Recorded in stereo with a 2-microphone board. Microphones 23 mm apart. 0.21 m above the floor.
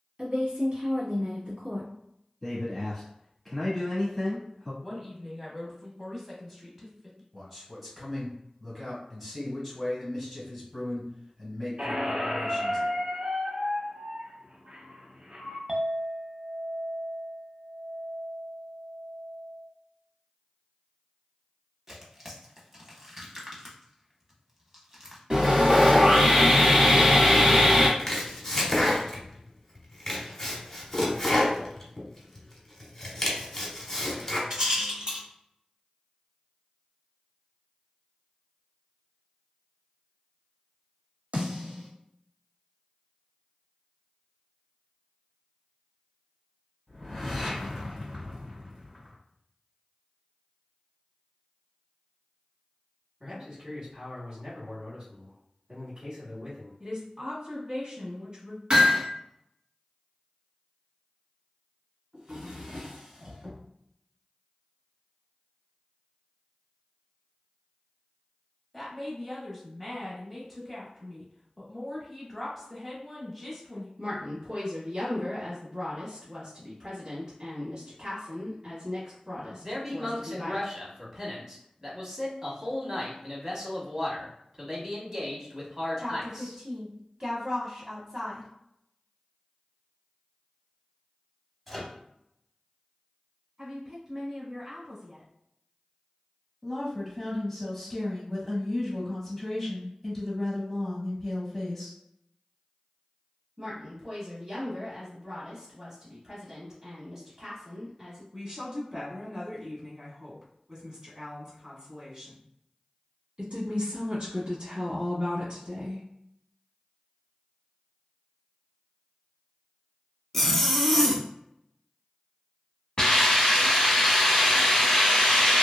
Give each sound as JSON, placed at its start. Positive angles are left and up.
{"t": 0.2, "sound": "a woman speaking", "side_deg": -45, "distance_m": 1.5}
{"t": 2.4, "sound": "a man speaking", "side_deg": 15, "distance_m": 1.4}
{"t": 4.8, "sound": "a woman speaking", "side_deg": -10, "distance_m": 1.0}
{"t": 7.3, "sound": "a man speaking", "side_deg": -5, "distance_m": 1.6}
{"t": 11.8, "sound": "a squeak", "side_deg": -65, "distance_m": 1.0}
{"t": 15.7, "sound": "a clink", "side_deg": -30, "distance_m": 0.6}
{"t": 21.9, "sound": "tearing paper", "side_deg": -15, "distance_m": 0.7}
{"t": 25.3, "sound": "sawing", "side_deg": -30, "distance_m": 1.8}
{"t": 28.0, "sound": "chopping", "side_deg": 20, "distance_m": 0.8}
{"t": 34.5, "sound": "a rattle", "side_deg": -30, "distance_m": 1.6}
{"t": 41.3, "sound": "a snare drum", "side_deg": -80, "distance_m": 1.6}
{"t": 46.9, "sound": "a whoosh", "side_deg": -10, "distance_m": 1.8}
{"t": 53.2, "sound": "a man speaking", "side_deg": -35, "distance_m": 1.4}
{"t": 56.8, "sound": "a woman speaking", "side_deg": -40, "distance_m": 1.2}
{"t": 58.7, "sound": "hammering", "side_deg": -35, "distance_m": 1.4}
{"t": 62.1, "sound": "a drawer", "side_deg": -35, "distance_m": 1.2}
{"t": 68.7, "sound": "a woman speaking", "side_deg": 5, "distance_m": 1.0}
{"t": 74.0, "sound": "a woman speaking", "side_deg": -35, "distance_m": 1.1}
{"t": 79.6, "sound": "a man speaking", "side_deg": -20, "distance_m": 1.1}
{"t": 86.0, "sound": "a woman speaking", "side_deg": -30, "distance_m": 1.1}
{"t": 91.7, "sound": "a microwave", "side_deg": 0, "distance_m": 1.0}
{"t": 93.6, "sound": "a woman speaking", "side_deg": -20, "distance_m": 1.7}
{"t": 96.6, "sound": "a woman speaking", "side_deg": 5, "distance_m": 1.2}
{"t": 103.6, "sound": "a woman speaking", "side_deg": -20, "distance_m": 1.1}
{"t": 108.3, "sound": "a woman speaking", "side_deg": -30, "distance_m": 1.5}
{"t": 113.4, "sound": "a woman speaking", "side_deg": -45, "distance_m": 1.4}
{"t": 120.3, "sound": "a zipper", "side_deg": 10, "distance_m": 0.5}
{"t": 123.0, "sound": "a hiss", "side_deg": 30, "distance_m": 0.9}